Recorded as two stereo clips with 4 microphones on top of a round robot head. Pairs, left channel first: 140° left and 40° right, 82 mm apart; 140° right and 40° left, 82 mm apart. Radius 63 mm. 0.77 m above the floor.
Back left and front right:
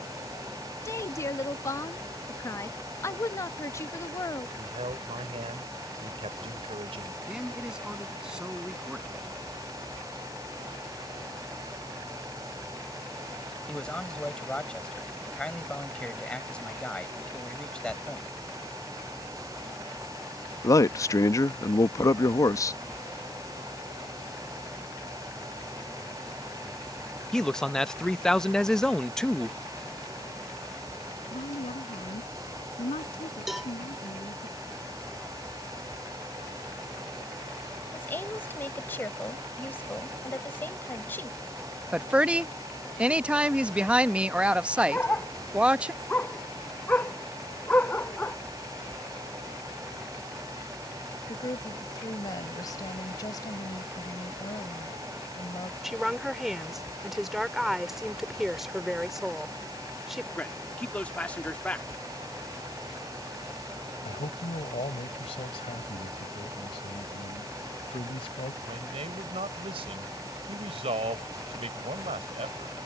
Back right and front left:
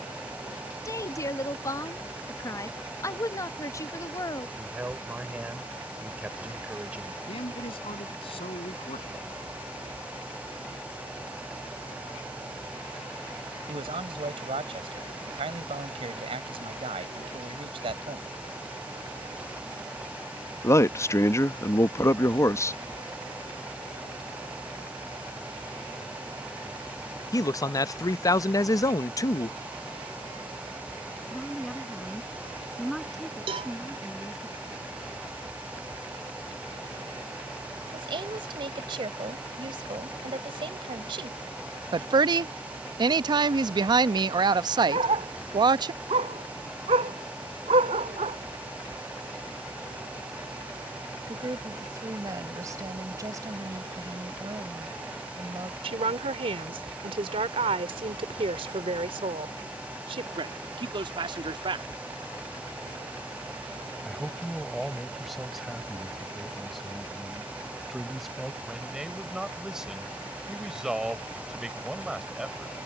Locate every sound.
0.8 s a woman speaking: straight behind
4.6 s a man speaking: 35° right
7.2 s a man speaking: 120° right
13.7 s a man speaking: 60° left
20.6 s a man speaking: 175° left
27.3 s a man speaking: 140° right
31.3 s a woman speaking: 130° left
33.5 s a cowbell: 45° left
37.9 s a woman speaking: 70° left
41.9 s a woman speaking: 30° left
44.9 s a dog barking: 60° left
51.3 s a woman speaking: 90° left
55.8 s a woman speaking: 45° left
60.4 s a man speaking: 65° left
64.0 s a man speaking: 130° left
68.6 s a man speaking: 40° right